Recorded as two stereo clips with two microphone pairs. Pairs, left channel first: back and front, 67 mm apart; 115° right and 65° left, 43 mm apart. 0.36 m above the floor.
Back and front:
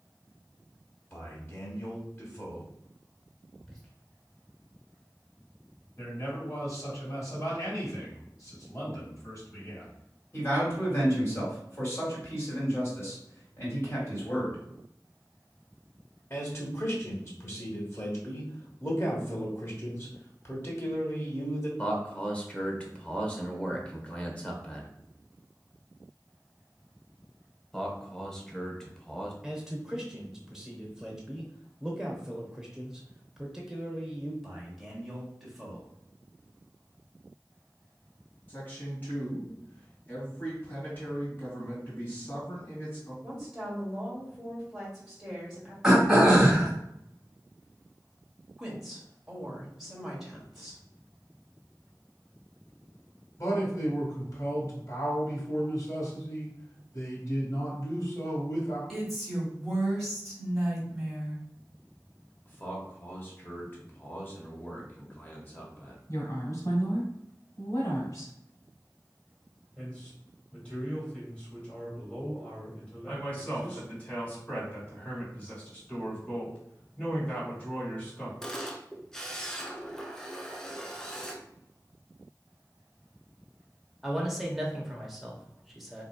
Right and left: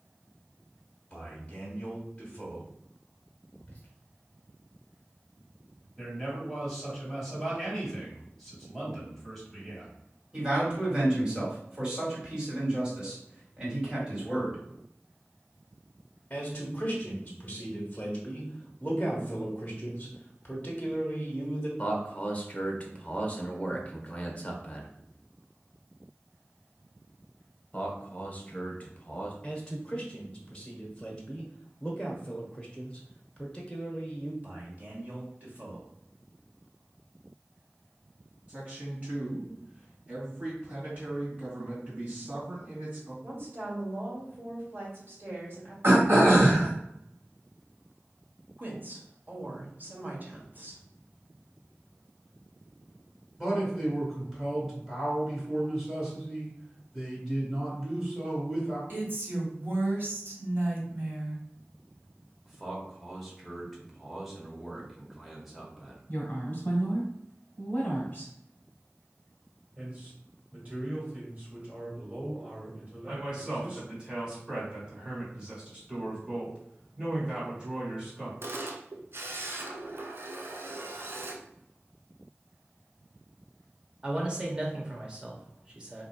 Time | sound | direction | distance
1.1 | a man speaking | 175° right | 1.6 m
3.6 | whispering | 115° right | 1.0 m
6.0 | a man speaking | 155° left | 2.0 m
10.3 | a man speaking | 130° left | 2 m
16.3 | a man speaking | 165° right | 1.2 m
21.8 | a man speaking | 135° right | 0.8 m
27.7 | a man speaking | 110° right | 0.9 m
29.4 | a man speaking | 85° right | 0.8 m
34.4 | a man speaking | 85° left | 1.5 m
38.5 | a man speaking | 115° left | 2.0 m
43.2 | a woman speaking | 80° left | 2 m
45.8 | throat clearing | 80° left | 1.7 m
48.6 | a woman speaking | 80° left | 1.3 m
53.4 | a man speaking | 140° left | 2.0 m
58.9 | a woman speaking | 85° left | 1.8 m
62.5 | a man speaking | 145° left | 1.2 m
66.1 | a woman speaking | 165° right | 1.6 m
69.8 | a man speaking | 110° left | 2 m
73.1 | a man speaking | 120° left | 1.8 m
78.4 | a camera shutter | 95° left | 0.6 m
84.0 | a man speaking | 85° left | 0.9 m